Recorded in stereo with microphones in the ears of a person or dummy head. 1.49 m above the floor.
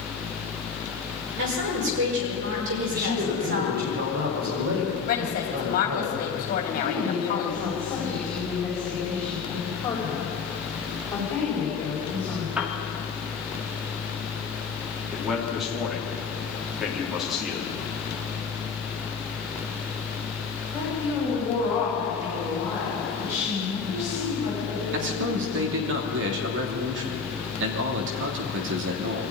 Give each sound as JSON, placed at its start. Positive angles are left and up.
{"t": 1.4, "sound": "a woman speaking", "side_deg": -70, "distance_m": 5.5}
{"t": 2.9, "sound": "a man speaking", "side_deg": -55, "distance_m": 5.5}
{"t": 5.1, "sound": "a woman speaking", "side_deg": 40, "distance_m": 3.0}
{"t": 6.7, "sound": "a woman speaking", "side_deg": 5, "distance_m": 6.0}
{"t": 12.6, "sound": "a piano", "side_deg": -10, "distance_m": 2.0}
{"t": 15.1, "sound": "a man speaking", "side_deg": -5, "distance_m": 3.5}
{"t": 20.7, "sound": "a woman speaking", "side_deg": -20, "distance_m": 9.5}
{"t": 24.9, "sound": "a man speaking", "side_deg": -70, "distance_m": 2.5}